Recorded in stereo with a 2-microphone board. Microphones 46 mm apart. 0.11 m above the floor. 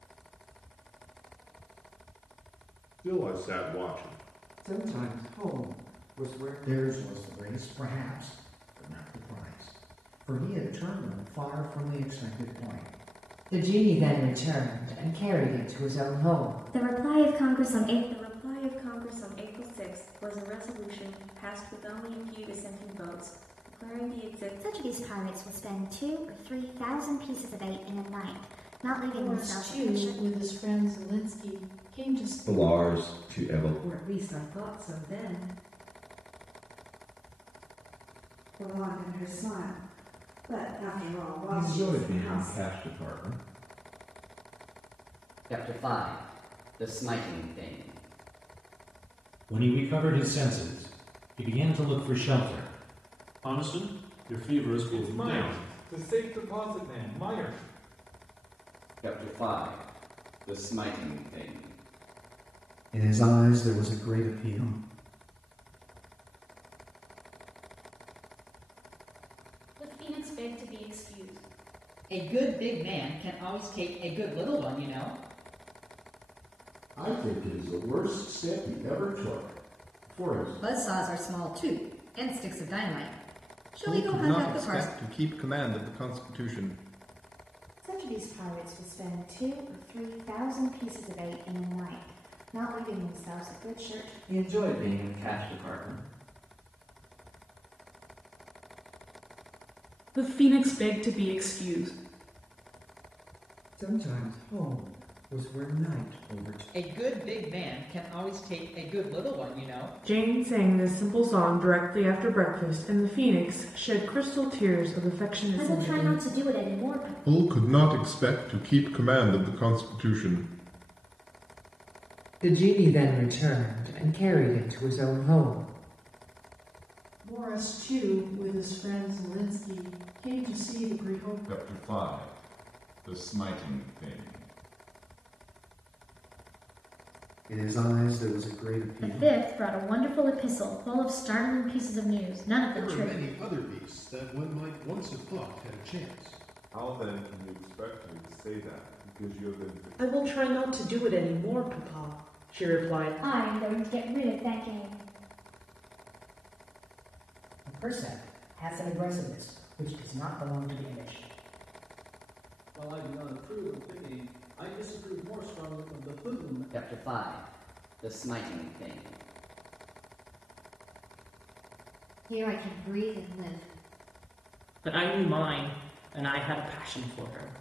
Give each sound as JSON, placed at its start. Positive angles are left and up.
{"t": 3.0, "sound": "a man speaking", "side_deg": 45, "distance_m": 1.5}
{"t": 4.6, "sound": "a woman speaking", "side_deg": -65, "distance_m": 5.5}
{"t": 6.7, "sound": "a man speaking", "side_deg": -60, "distance_m": 4.0}
{"t": 13.5, "sound": "a woman speaking", "side_deg": -55, "distance_m": 4.0}
{"t": 16.7, "sound": "a woman speaking", "side_deg": 15, "distance_m": 1.6}
{"t": 18.1, "sound": "a woman speaking", "side_deg": 25, "distance_m": 1.7}
{"t": 24.6, "sound": "a woman speaking", "side_deg": -30, "distance_m": 1.3}
{"t": 29.1, "sound": "a woman speaking", "side_deg": 0, "distance_m": 3.0}
{"t": 32.5, "sound": "a man speaking", "side_deg": 45, "distance_m": 1.7}
{"t": 33.8, "sound": "a woman speaking", "side_deg": -30, "distance_m": 2.0}
{"t": 38.6, "sound": "a woman speaking", "side_deg": -70, "distance_m": 4.0}
{"t": 41.5, "sound": "a man speaking", "side_deg": -45, "distance_m": 3.0}
{"t": 45.5, "sound": "a man speaking", "side_deg": -10, "distance_m": 3.0}
{"t": 49.5, "sound": "a man speaking", "side_deg": -45, "distance_m": 3.5}
{"t": 53.4, "sound": "a man speaking", "side_deg": 5, "distance_m": 3.5}
{"t": 54.9, "sound": "a man speaking", "side_deg": -20, "distance_m": 3.5}
{"t": 59.0, "sound": "a man speaking", "side_deg": -60, "distance_m": 3.5}
{"t": 62.9, "sound": "a man speaking", "side_deg": 15, "distance_m": 2.5}
{"t": 69.8, "sound": "a woman speaking", "side_deg": -15, "distance_m": 3.5}
{"t": 72.1, "sound": "a woman speaking", "side_deg": -35, "distance_m": 3.0}
{"t": 77.0, "sound": "a man speaking", "side_deg": -60, "distance_m": 4.5}
{"t": 80.6, "sound": "a woman speaking", "side_deg": -10, "distance_m": 1.5}
{"t": 83.9, "sound": "a man speaking", "side_deg": 10, "distance_m": 1.1}
{"t": 87.8, "sound": "a woman speaking", "side_deg": -50, "distance_m": 2.0}
{"t": 94.3, "sound": "a man speaking", "side_deg": -80, "distance_m": 5.5}
{"t": 100.2, "sound": "a woman speaking", "side_deg": 10, "distance_m": 1.2}
{"t": 103.8, "sound": "a woman speaking", "side_deg": 35, "distance_m": 2.5}
{"t": 106.7, "sound": "a woman speaking", "side_deg": -15, "distance_m": 2.0}
{"t": 110.1, "sound": "a woman speaking", "side_deg": -30, "distance_m": 1.4}
{"t": 115.6, "sound": "a woman speaking", "side_deg": -55, "distance_m": 4.5}
{"t": 117.3, "sound": "a man speaking", "side_deg": -20, "distance_m": 1.1}
{"t": 122.4, "sound": "a woman speaking", "side_deg": 45, "distance_m": 1.5}
{"t": 127.2, "sound": "a woman speaking", "side_deg": -60, "distance_m": 5.5}
{"t": 131.5, "sound": "a man speaking", "side_deg": 10, "distance_m": 3.5}
{"t": 137.5, "sound": "a man speaking", "side_deg": 30, "distance_m": 1.6}
{"t": 139.0, "sound": "a woman speaking", "side_deg": 15, "distance_m": 1.5}
{"t": 142.7, "sound": "a man speaking", "side_deg": -25, "distance_m": 2.0}
{"t": 146.7, "sound": "a man speaking", "side_deg": -75, "distance_m": 4.0}
{"t": 150.0, "sound": "a woman speaking", "side_deg": -30, "distance_m": 2.0}
{"t": 153.2, "sound": "a woman speaking", "side_deg": -60, "distance_m": 3.0}
{"t": 157.7, "sound": "a man speaking", "side_deg": -55, "distance_m": 5.0}
{"t": 162.8, "sound": "a man speaking", "side_deg": -65, "distance_m": 4.5}
{"t": 166.7, "sound": "a man speaking", "side_deg": -5, "distance_m": 2.5}
{"t": 172.3, "sound": "a woman speaking", "side_deg": -70, "distance_m": 3.5}
{"t": 174.8, "sound": "a woman speaking", "side_deg": -5, "distance_m": 1.5}